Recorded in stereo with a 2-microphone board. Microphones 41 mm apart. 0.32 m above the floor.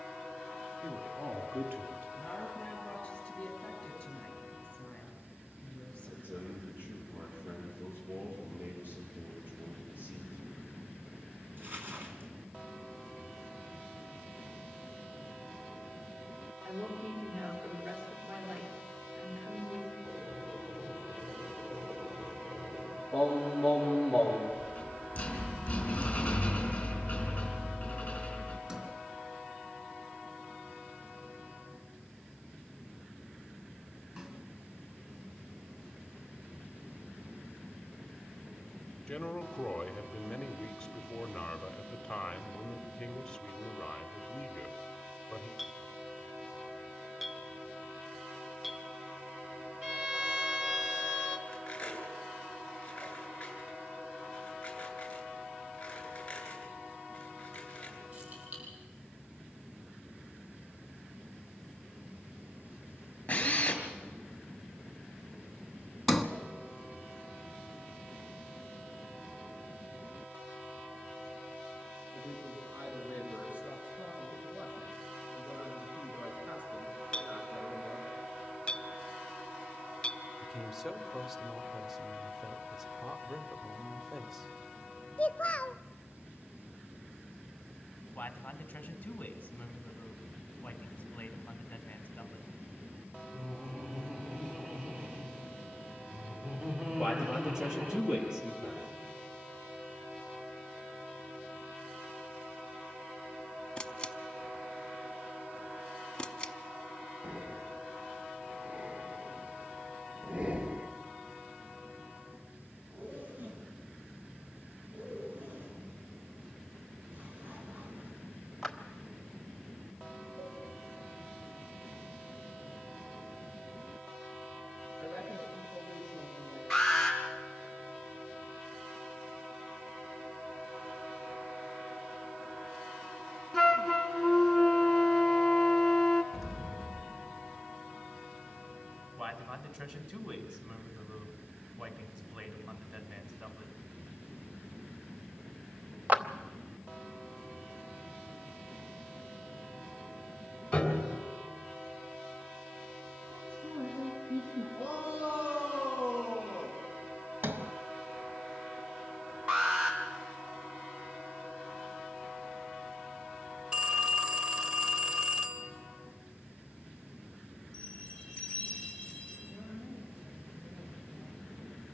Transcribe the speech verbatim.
They were all good to it. Our plan watches to be effective tonight, he smiled. I tell you the truth, my friend, those walls were made of something which one can see through. I won't leave you now for the rest of my life. I'm coming with you. Bom, bom, bom. General Croy had been many weeks before Narva at the time when the King of Sweden arrived at Riga, but he... Came so close to my person that I felt his hot breath upon my face. Why divide the treasure two ways? Murmured the rogue, wiping his blade upon the dead man's doublet. Why divide the treasure two ways? He cried. Why divide the treasure two ways? Murmured the rogue, wiping his blade upon the dead man's doublet.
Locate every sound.
0.8 s a man speaking: 60° right (ahead or behind), 2.5 m
2.2 s a woman speaking: 25° left (ahead or behind), 6 m
6.0 s a man speaking: 50° right (ahead or behind), 7 m
11.6 s crumpling: 55° right (ahead or behind), 2.5 m
16.6 s a woman speaking: 55° right (ahead or behind), 5 m
20.1 s boiling: 45° right (ahead or behind), 3.5 m
23.1 s singing: 10° right (ahead or behind), 7.5 m
24.5 s a rattle: 35° left (ahead or behind), 3.5 m
28.7 s a sliding door: 25° right (ahead or behind), 4 m
34.2 s a snare drum: 25° right (ahead or behind), 2.5 m
39.1 s a man speaking: 20° left (ahead or behind), 1.1 m
45.6 s a clink: 5° right (ahead or behind), 1.5 m
49.8 s a violin: 30° right (ahead or behind), 2.0 m
51.5 s cutlery clinking: 30° left (ahead or behind), 3 m
58.1 s keys jangling: 40° right (ahead or behind), 7 m
63.3 s a drill: 35° left (ahead or behind), 3 m
66.1 s a sliding door: centre (ahead or behind), 1.3 m
72.1 s a man speaking: 40° right (ahead or behind), 4.5 m
77.1 s a clink: 25° left (ahead or behind), 0.8 m
80.4 s a man speaking: 10° right (ahead or behind), 0.9 m
85.2 s a child speaking: 35° left (ahead or behind), 0.7 m
88.2 s a man speaking: 40° left (ahead or behind), 1.4 m
93.3 s laughter: 25° right (ahead or behind), 1.7 m
97.0 s a man speaking: 15° right (ahead or behind), 6 m
98.6 s a piano: 70° right (ahead or behind), 6 m
103.8 s a camera shutter: 25° left (ahead or behind), 0.7 m
107.2 s breathing: 30° right (ahead or behind), 1.2 m
112.9 s a zipper: 45° right (ahead or behind), 3.5 m
118.6 s a clap: 10° left (ahead or behind), 1.5 m
120.4 s a cowbell: 65° right (ahead or behind), 3 m
125.0 s a woman speaking: 25° right (ahead or behind), 4 m
126.7 s an alarm: 5° left (ahead or behind), 7 m
133.5 s a flute: 10° left (ahead or behind), 0.9 m
136.3 s an explosion: 5° right (ahead or behind), 0.5 m
139.2 s a man speaking: 30° right (ahead or behind), 2.5 m
146.1 s a clap: 45° right (ahead or behind), 0.9 m
150.7 s a piano: 20° left (ahead or behind), 3 m
153.3 s a woman speaking: 75° right (ahead or behind), 3.5 m
154.8 s a shout: 30° right (ahead or behind), 7.5 m
157.4 s a sliding door: 65° right (ahead or behind), 0.6 m
159.5 s an alarm: 45° right (ahead or behind), 4.5 m
163.7 s a phone ringing: 20° right (ahead or behind), 0.9 m
167.7 s a bell: 25° left (ahead or behind), 7 m
169.5 s a woman speaking: 45° right (ahead or behind), 6.5 m